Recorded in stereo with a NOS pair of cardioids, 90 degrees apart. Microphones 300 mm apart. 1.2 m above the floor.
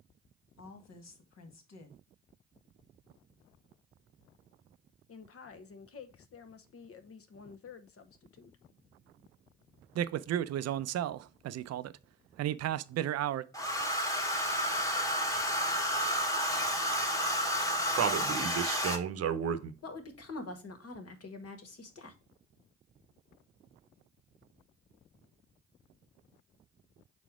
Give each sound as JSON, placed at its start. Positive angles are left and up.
{"t": 0.6, "sound": "a woman speaking", "azimuth_deg": 60, "distance_m": 1.9}
{"t": 5.1, "sound": "a woman speaking", "azimuth_deg": 50, "distance_m": 1.0}
{"t": 9.9, "sound": "a man speaking", "azimuth_deg": -60, "distance_m": 0.6}
{"t": 13.5, "sound": "a hair dryer", "azimuth_deg": 10, "distance_m": 1.4}
{"t": 18.0, "sound": "a man speaking", "azimuth_deg": -55, "distance_m": 0.9}
{"t": 19.8, "sound": "a woman speaking", "azimuth_deg": 55, "distance_m": 1.7}